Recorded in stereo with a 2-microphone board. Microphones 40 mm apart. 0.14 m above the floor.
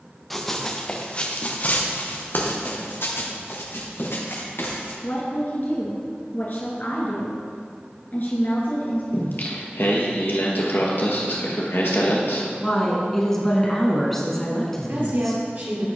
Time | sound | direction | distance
0.3 | running footsteps | 5° left (ahead or behind) | 1.4 m
5.0 | a woman speaking | 45° left (ahead or behind) | 1.9 m
9.1 | singing | 65° left (ahead or behind) | 1.8 m
12.6 | a woman speaking | 10° left (ahead or behind) | 1.3 m
14.9 | a woman speaking | 50° right (ahead or behind) | 2.5 m